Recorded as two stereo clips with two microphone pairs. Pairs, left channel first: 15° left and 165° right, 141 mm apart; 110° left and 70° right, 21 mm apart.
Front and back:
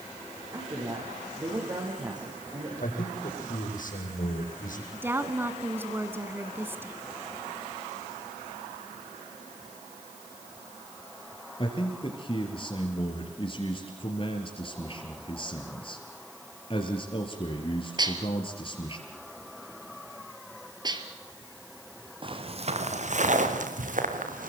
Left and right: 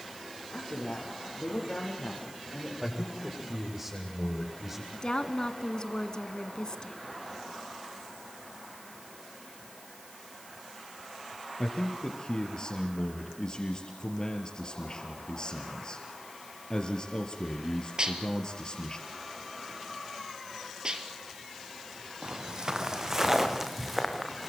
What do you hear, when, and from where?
0.5 s a man speaking: 135° left, 7.5 m
2.8 s a man speaking: 5° left, 8 m
4.9 s a woman speaking: 130° left, 1.9 m
11.6 s a man speaking: 60° left, 3.5 m
18.0 s dishes clattering: 110° right, 2.5 m
22.2 s footsteps: 115° right, 3 m; by 24.5 s 155° right, 5 m